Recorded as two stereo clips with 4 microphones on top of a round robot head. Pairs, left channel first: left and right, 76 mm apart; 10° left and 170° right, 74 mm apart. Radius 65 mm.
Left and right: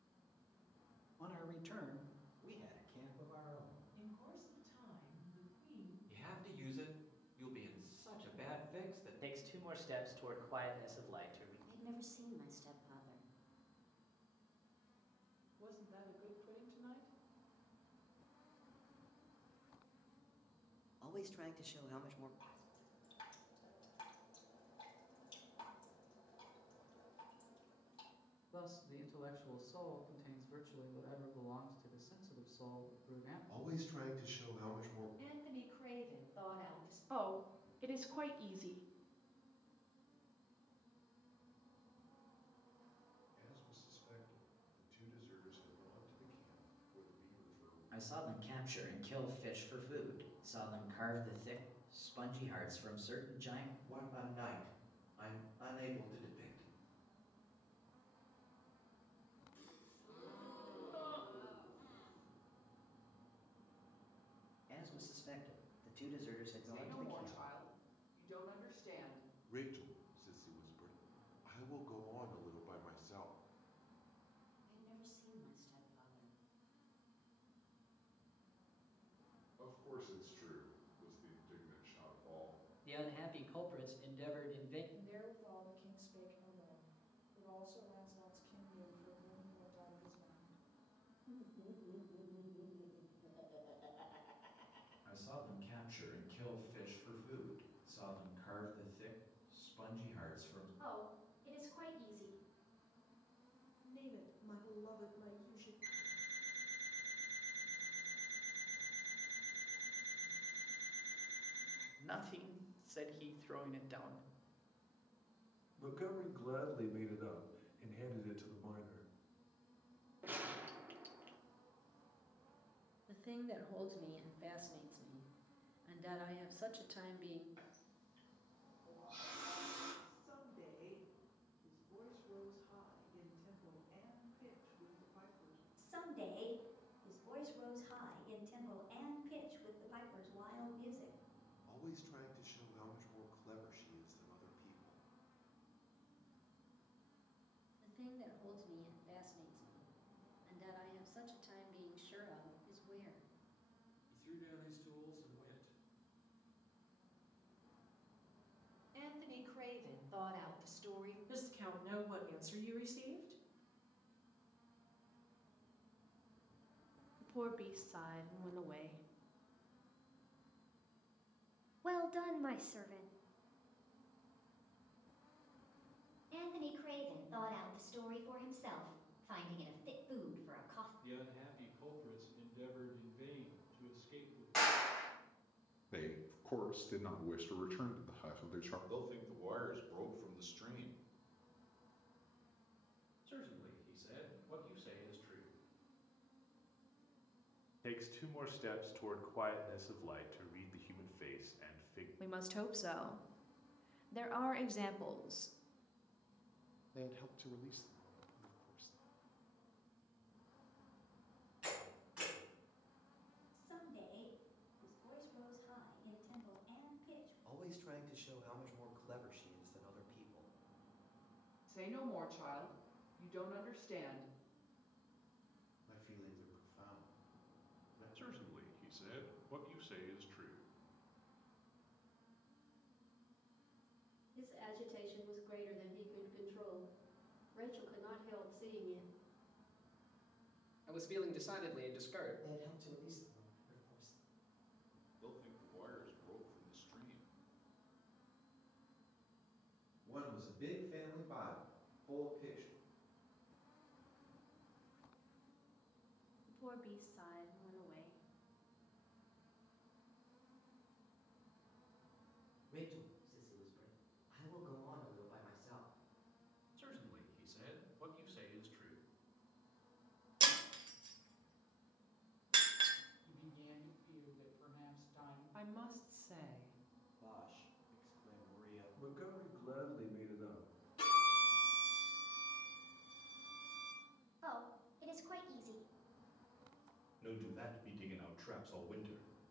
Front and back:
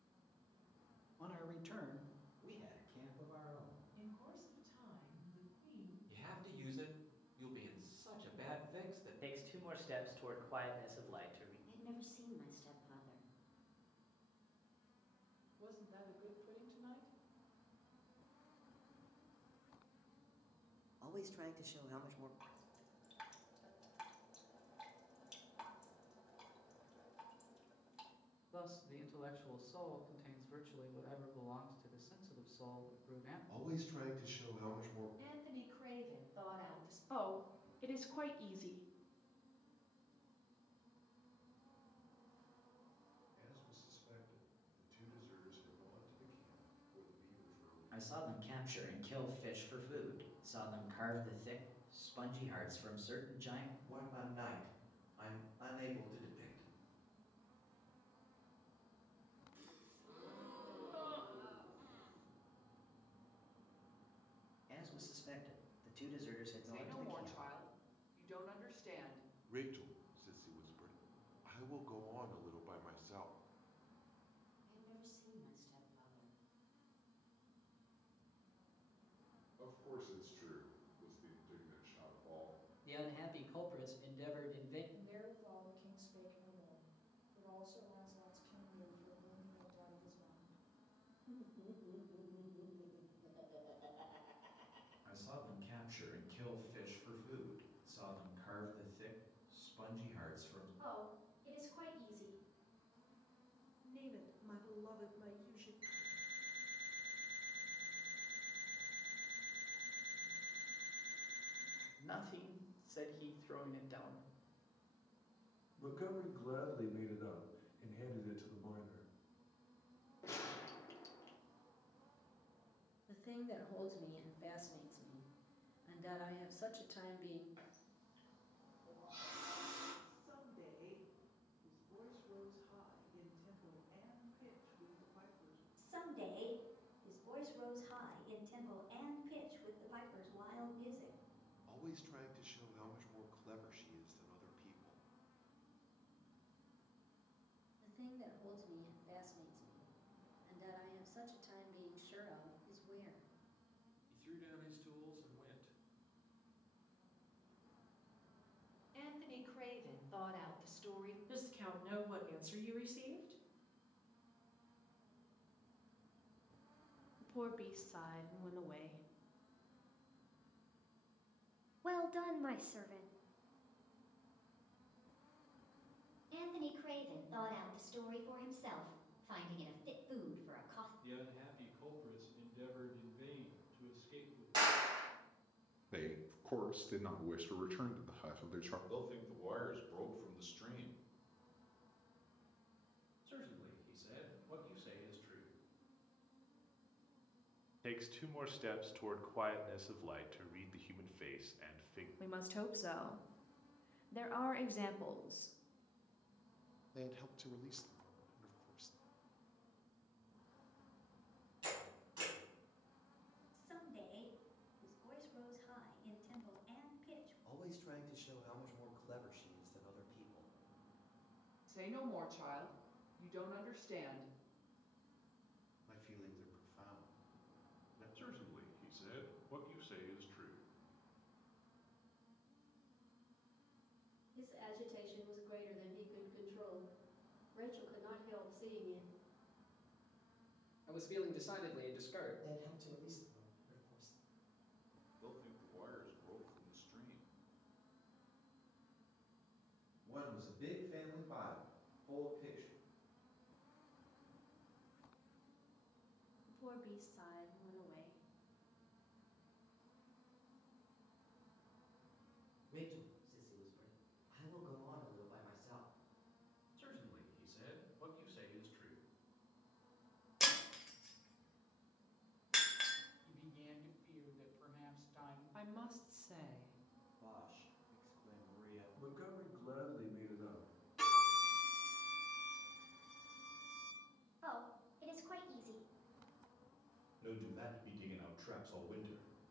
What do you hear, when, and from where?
1.2 s a man speaking: 60° left, 1.2 m; by 3.9 s 130° right, 3.5 m
4.0 s a woman speaking: 150° right, 3 m
6.1 s a man speaking: 165° right, 1.6 m
9.2 s a man speaking: 115° right, 1.2 m
11.7 s a woman speaking: 55° right, 1.2 m
15.6 s a woman speaking: 145° right, 1.7 m
21.0 s a man speaking: 175° left, 0.8 m
22.4 s dripping: 105° left, 2 m
28.5 s a man speaking: 85° left, 1.9 m
33.5 s a man speaking: 140° right, 2.5 m
35.2 s a woman speaking: 160° left, 2.5 m
37.1 s a woman speaking: 40° right, 0.7 m
43.4 s a man speaking: 175° left, 3.5 m
47.9 s a man speaking: 130° right, 1.8 m
53.8 s a man speaking: 160° right, 3.5 m
59.5 s a gasp: 140° left, 1.1 m
64.7 s a man speaking: 80° left, 1.3 m
66.6 s a woman speaking: 95° left, 2.5 m
69.5 s a man speaking: 135° left, 1.0 m
74.7 s a woman speaking: 165° right, 3.5 m
79.6 s a man speaking: 155° right, 3 m
82.8 s a man speaking: 25° left, 1.5 m
84.9 s a woman speaking: 150° right, 2 m
91.3 s laughter: 175° left, 3 m
95.0 s a man speaking: 150° left, 3 m
100.8 s a woman speaking: 160° right, 3.5 m
103.8 s a woman speaking: 120° left, 1.8 m
105.8 s an alarm clock: 160° right, 2.5 m
112.0 s a man speaking: 5° right, 1.2 m
115.8 s a man speaking: 5° left, 1.7 m
120.2 s a gunshot: 30° right, 0.8 m
123.1 s a woman speaking: 30° right, 1.1 m
127.6 s a running tap: 135° right, 3 m
130.0 s a woman speaking: 150° right, 1.7 m
135.8 s a woman speaking: 170° right, 3.5 m
141.7 s a man speaking: 120° left, 1.2 m
147.8 s a woman speaking: 160° right, 1.4 m
154.1 s a man speaking: 125° left, 1.6 m
158.9 s a woman speaking: 70° right, 1.5 m
161.3 s a woman speaking: 110° right, 1.4 m
167.2 s a woman speaking: 45° right, 0.7 m
171.8 s a woman speaking: 135° right, 0.6 m
176.3 s a woman speaking: 160° right, 2 m
181.0 s a man speaking: 135° right, 2.5 m
184.5 s a clap: 175° left, 3 m
185.9 s a man speaking: 140° left, 0.7 m
188.9 s a man speaking: 85° right, 1.6 m
193.3 s a man speaking: 165° left, 3 m
197.8 s a man speaking: 120° left, 0.8 m
202.2 s a woman speaking: 30° left, 0.7 m
206.9 s a man speaking: 85° left, 0.6 m
211.6 s a camera shutter: 165° right, 4 m
213.5 s a woman speaking: 90° left, 3 m
217.4 s a man speaking: 25° right, 1.7 m
221.7 s a woman speaking: 170° left, 1.8 m
225.9 s a man speaking: 95° left, 1.8 m
228.2 s a man speaking: 25° right, 1.0 m
234.3 s a woman speaking: 155° right, 3.5 m
240.9 s a man speaking: straight ahead, 1.4 m
242.4 s a man speaking: 160° right, 3.5 m
245.2 s a man speaking: 165° left, 1.3 m
250.1 s a man speaking: 150° right, 2.5 m
256.5 s a woman speaking: 30° left, 0.9 m
262.7 s a man speaking: 170° right, 2.5 m
266.8 s a man speaking: 45° right, 1.7 m
270.4 s breaking glass: 85° right, 0.9 m
273.2 s a woman speaking: 110° left, 2.5 m
275.5 s a woman speaking: 110° right, 1.0 m
277.2 s a man speaking: 175° left, 1.1 m
279.0 s a man speaking: 170° left, 3.5 m
281.0 s a violin: 95° left, 1.6 m
284.4 s a woman speaking: 115° right, 1.3 m
287.2 s a man speaking: straight behind, 2.5 m